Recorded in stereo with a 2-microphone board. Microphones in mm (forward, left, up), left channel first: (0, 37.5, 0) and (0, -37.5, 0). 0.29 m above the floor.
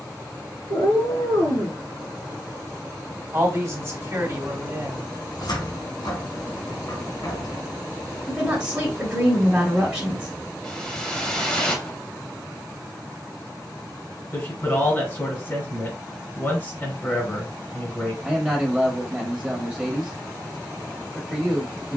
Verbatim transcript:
Ooh. All these in security wrote it in. I could not sleep for dreaming about eruptions. So she put all that sort of sentiment once and forever in a grate. I am not in love with Mademoiselle Mercedes, but for you,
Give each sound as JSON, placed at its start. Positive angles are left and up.
{"t": 0.7, "sound": "a cat meowing", "side_deg": 75, "distance_m": 1.6}
{"t": 3.3, "sound": "a man speaking", "side_deg": -35, "distance_m": 1.3}
{"t": 5.2, "sound": "a cupboard door", "side_deg": 65, "distance_m": 1.6}
{"t": 8.3, "sound": "a woman speaking", "side_deg": -15, "distance_m": 1.6}
{"t": 10.6, "sound": "a whoosh", "side_deg": 10, "distance_m": 1.0}
{"t": 14.3, "sound": "a man speaking", "side_deg": 25, "distance_m": 1.3}
{"t": 18.2, "sound": "a man speaking", "side_deg": -15, "distance_m": 1.3}